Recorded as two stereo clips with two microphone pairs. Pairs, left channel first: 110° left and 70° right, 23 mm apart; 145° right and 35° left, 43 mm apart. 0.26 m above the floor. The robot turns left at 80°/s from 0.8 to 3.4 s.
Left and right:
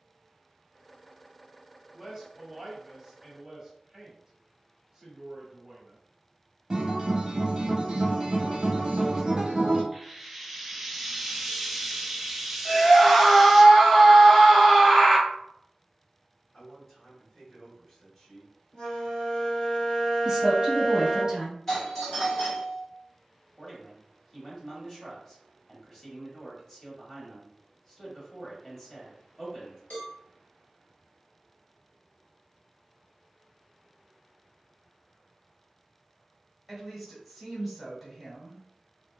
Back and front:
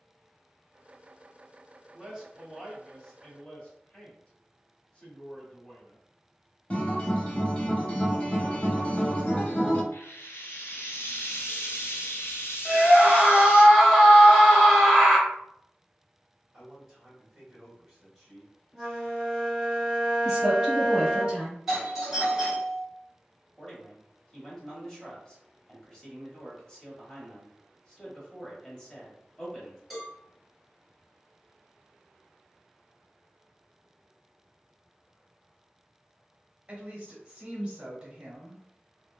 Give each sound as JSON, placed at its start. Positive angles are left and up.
{"t": 1.9, "sound": "a man speaking", "azimuth_deg": 10, "distance_m": 1.0}
{"t": 6.7, "sound": "a guitar", "azimuth_deg": -100, "distance_m": 0.6}
{"t": 9.9, "sound": "frying", "azimuth_deg": -155, "distance_m": 0.6}
{"t": 12.7, "sound": "a scream", "azimuth_deg": 100, "distance_m": 1.0}
{"t": 16.5, "sound": "a man speaking", "azimuth_deg": 110, "distance_m": 1.6}
{"t": 18.7, "sound": "a flute", "azimuth_deg": 120, "distance_m": 1.8}
{"t": 20.2, "sound": "a woman speaking", "azimuth_deg": -20, "distance_m": 1.0}
{"t": 21.7, "sound": "a doorbell", "azimuth_deg": 100, "distance_m": 1.6}
{"t": 23.6, "sound": "a man speaking", "azimuth_deg": 155, "distance_m": 1.0}
{"t": 29.9, "sound": "a cowbell", "azimuth_deg": 125, "distance_m": 1.9}
{"t": 36.7, "sound": "a woman speaking", "azimuth_deg": 30, "distance_m": 1.0}